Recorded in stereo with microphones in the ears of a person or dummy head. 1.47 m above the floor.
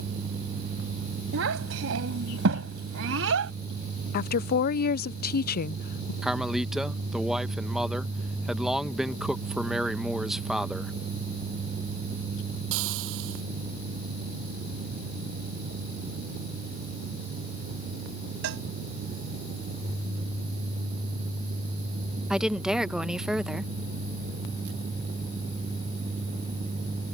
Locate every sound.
1.3 s a child speaking: 85° right
4.1 s a woman speaking: 55° left (ahead or behind)
6.2 s a man speaking: 5° right (ahead or behind)
12.7 s frying: 85° right
18.4 s a cowbell: 75° right (ahead or behind)
22.3 s a woman speaking: 5° right (ahead or behind)